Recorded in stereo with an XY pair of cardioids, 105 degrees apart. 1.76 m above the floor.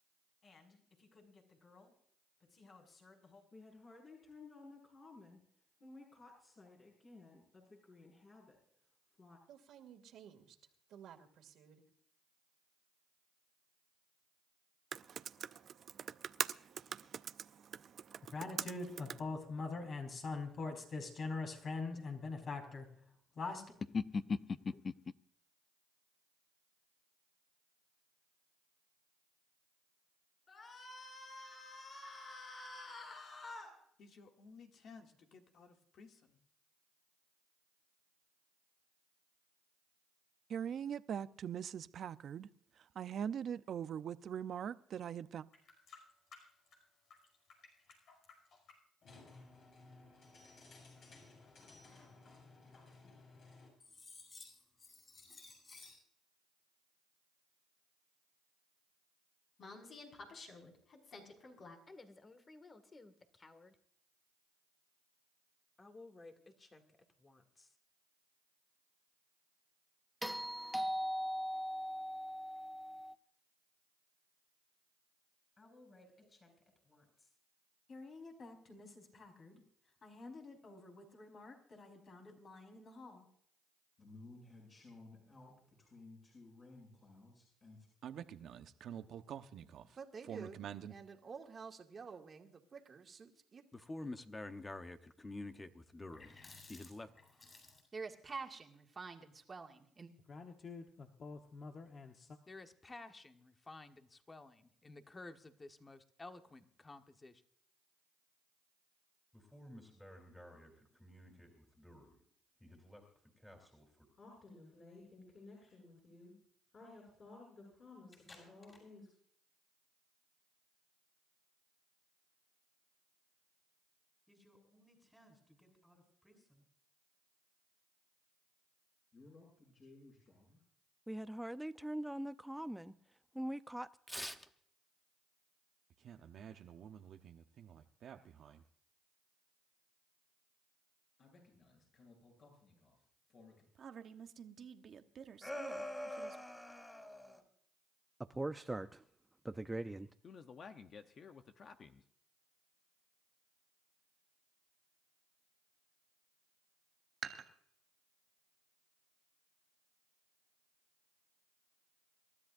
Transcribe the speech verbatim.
And if you couldn't get the girl, but see how absurd the whole... We had hardly turned on the common when we caught sight again of the green habit flying. He'll find you changed, the latter pursued. Gratitude of both mother and son towards this generous friend and benefactor. Last... It's your only chance to get out of prison. Carrying it back to Missus Packard, I handed it over with the remark that I had found. Momsy and Papa Sherwood had sent it from Glass, and of his own free will, too, the coward. I will write a check at once. I will write a check at once. Carrying it back to Missus Packard, I handed it over with the remark that I had found it lying in the hall. The moon had shone out between two rain clouds, and th- I recognized Colonel Polkovnikov, but they former do, commandant, and an old house of Yellow Wing, the Wicker, suits it. Before Miss Berengaria could communicate with Durham, he had left. There is passion refined and swelling in the gratitude of both mother and son. There is passion refined and swelling in the curves of this most eloquent composition. Before Miss Berengaria could communicate with Durham, he had left the castle for... Often of late, in connection with you, I have thought of the promise about all things. It's your only chance to get out of prison. You're not the jailer's daughter. We had hardly turned on the common when we caught... I can't imagine a woman leaving a thing like that behind. I recognized Colonel Polkovnikov, former... Poverty must indeed be a bitter spirit. A poor start, but the gradient. As soon as the wagon gets here with the trappings.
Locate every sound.
0.4 s a man speaking: 50° left, 6.5 m
3.5 s a woman speaking: 40° left, 5.5 m
9.5 s a woman speaking: 70° right, 2.5 m
14.9 s typing on a keyboard: 50° right, 0.6 m
18.2 s a man speaking: 50° left, 4.5 m
23.8 s laughter: 40° left, 0.5 m
30.5 s a shout: 40° left, 10 m
34.0 s a man speaking: 60° left, 2.5 m
40.5 s a woman speaking: 50° right, 0.6 m
45.5 s a running tap: 65° left, 5.5 m
49.0 s a squeak: 55° left, 8 m
53.8 s cutlery clinking: 35° left, 8.5 m
59.6 s a woman speaking: 55° left, 5.5 m
61.9 s a woman speaking: 30° left, 2 m
65.8 s a woman speaking: 30° left, 2.5 m
70.2 s a doorbell: 5° left, 0.9 m
75.6 s a woman speaking: 30° left, 7.5 m
77.9 s a woman speaking: 45° left, 4.5 m
84.0 s a man speaking: 40° left, 7 m
88.0 s a man speaking: 60° right, 1.1 m
90.0 s a man speaking: 35° right, 2 m
93.7 s a man speaking: 25° left, 1.0 m
96.1 s a running tap: 30° left, 8 m
97.9 s a woman speaking: 25° right, 2 m
100.2 s a man speaking: 45° left, 1.2 m
102.5 s a woman speaking: 25° left, 1.3 m
109.3 s a man speaking: 10° left, 3.5 m
114.2 s a woman speaking: 40° left, 8.5 m
118.1 s tape being pulled: 30° left, 7.5 m
124.3 s a man speaking: 5° left, 3.5 m
129.1 s a man speaking: 40° left, 7 m
131.1 s a woman speaking: straight ahead, 0.7 m
134.1 s tearing paper: 10° left, 1.0 m
135.9 s a man speaking: 55° right, 0.8 m
141.2 s a man speaking: 50° left, 9.5 m
143.8 s a woman speaking: 45° right, 1.2 m
145.4 s a shout: 15° left, 4 m
148.2 s a man speaking: 10° right, 0.5 m
150.2 s a man speaking: 50° left, 0.8 m
157.2 s dishes clattering: 45° right, 2.5 m